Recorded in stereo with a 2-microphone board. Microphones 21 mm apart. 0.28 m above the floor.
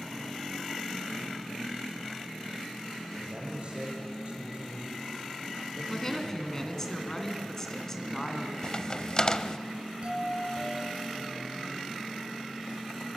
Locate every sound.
3.1 s a man speaking: 40° right (ahead or behind), 9.5 m
5.9 s a woman speaking: 25° left (ahead or behind), 3 m
8.6 s a crack: 35° left (ahead or behind), 0.7 m
10.0 s a doorbell: 45° right (ahead or behind), 4 m